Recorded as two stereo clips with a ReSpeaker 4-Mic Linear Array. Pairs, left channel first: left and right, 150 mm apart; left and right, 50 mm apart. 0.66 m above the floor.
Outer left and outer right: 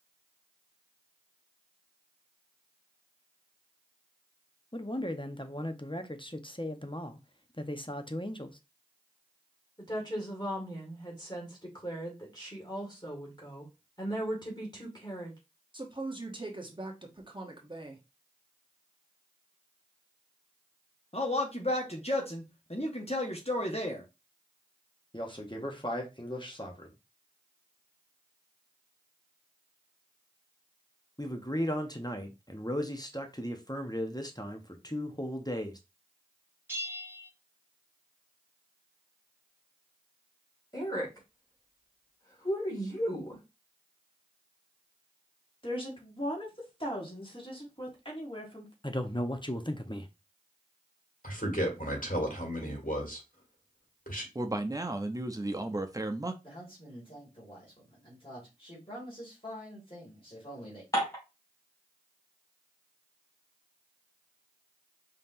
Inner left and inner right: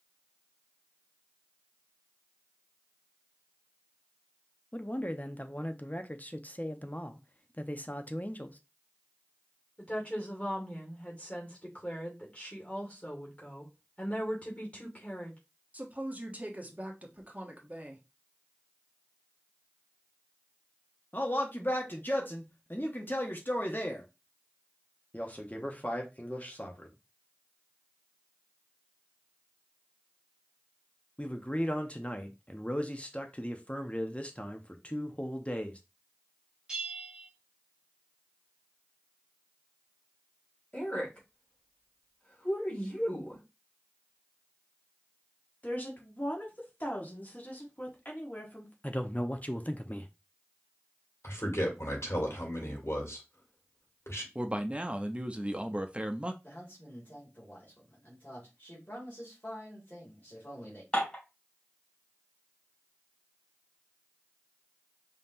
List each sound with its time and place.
4.7 s a man speaking: 35° left (ahead or behind), 0.6 m
9.8 s a woman speaking: 30° left (ahead or behind), 2 m
15.7 s a woman speaking: 35° right (ahead or behind), 1.1 m
21.1 s a man speaking: 45° left (ahead or behind), 0.8 m
25.1 s a man speaking: 30° left (ahead or behind), 1.0 m
31.2 s a man speaking: 25° left (ahead or behind), 0.7 m
36.7 s a bell: 15° right (ahead or behind), 1.6 m
40.7 s a woman speaking: 25° left (ahead or behind), 3 m
45.6 s a woman speaking: 35° left (ahead or behind), 1.5 m
48.8 s a man speaking: 30° left (ahead or behind), 0.6 m
51.2 s a man speaking: 65° left (ahead or behind), 1.9 m
54.4 s a man speaking: 25° right (ahead or behind), 0.5 m
56.4 s a man speaking: 35° left (ahead or behind), 2.5 m
60.9 s dishes clattering: 25° left (ahead or behind), 2.5 m